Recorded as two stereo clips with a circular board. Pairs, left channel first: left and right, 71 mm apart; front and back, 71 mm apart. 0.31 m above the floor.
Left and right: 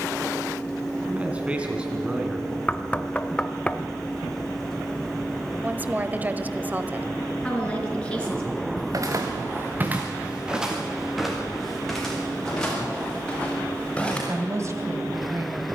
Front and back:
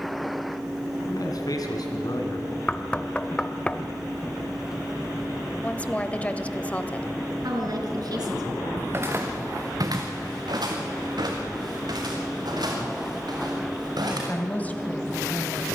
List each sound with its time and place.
1.1 s a man speaking: 20° right, 3 m; by 2.5 s 10° right, 3.5 m
2.7 s knocking: 45° left, 0.6 m
5.6 s a woman speaking: 50° right, 1.0 m
7.4 s a woman speaking: 165° left, 4.5 m
8.8 s footsteps: 120° right, 2.5 m; by 14.2 s 165° left, 8 m
14.3 s a woman speaking: 60° right, 2 m